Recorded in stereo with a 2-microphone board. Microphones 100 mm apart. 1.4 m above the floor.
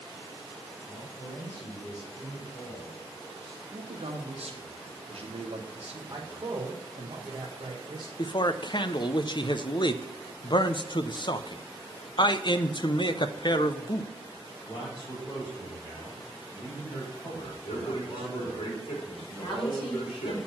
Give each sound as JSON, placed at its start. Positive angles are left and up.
{"t": 0.8, "sound": "a man speaking", "side_deg": 35, "distance_m": 4.5}
{"t": 3.7, "sound": "a man speaking", "side_deg": -85, "distance_m": 1.3}
{"t": 6.1, "sound": "a man speaking", "side_deg": -45, "distance_m": 1.3}
{"t": 8.2, "sound": "a man speaking", "side_deg": 50, "distance_m": 0.5}
{"t": 14.6, "sound": "a man speaking", "side_deg": 75, "distance_m": 4.5}
{"t": 17.6, "sound": "a man speaking", "side_deg": 80, "distance_m": 3.5}
{"t": 19.4, "sound": "a woman speaking", "side_deg": 55, "distance_m": 4.5}